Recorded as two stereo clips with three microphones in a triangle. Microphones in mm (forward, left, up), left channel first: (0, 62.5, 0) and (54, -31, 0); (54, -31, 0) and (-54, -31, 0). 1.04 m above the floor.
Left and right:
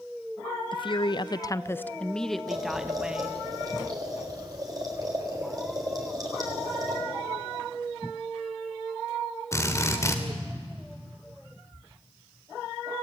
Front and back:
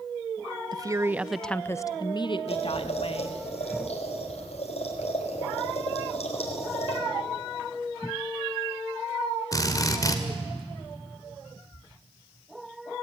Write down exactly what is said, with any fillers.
The fury of the tempest immediately died away.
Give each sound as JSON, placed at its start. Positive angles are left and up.
{"t": 0.7, "sound": "a woman speaking", "azimuth_deg": 145, "distance_m": 0.7}
{"t": 2.5, "sound": "boiling", "azimuth_deg": -5, "distance_m": 4.0}
{"t": 9.5, "sound": "a drill", "azimuth_deg": 55, "distance_m": 2.0}